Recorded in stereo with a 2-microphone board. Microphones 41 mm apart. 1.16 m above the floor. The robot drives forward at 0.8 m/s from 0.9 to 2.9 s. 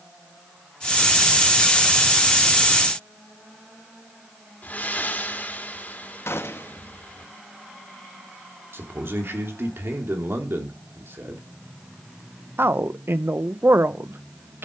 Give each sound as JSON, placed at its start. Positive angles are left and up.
{"t": 4.6, "sound": "breathing", "side_deg": 35, "distance_m": 3.0}
{"t": 6.3, "sound": "a gunshot", "side_deg": 85, "distance_m": 1.3}
{"t": 8.7, "sound": "a man speaking", "side_deg": -65, "distance_m": 3.0}
{"t": 12.6, "sound": "a man speaking", "side_deg": -60, "distance_m": 0.7}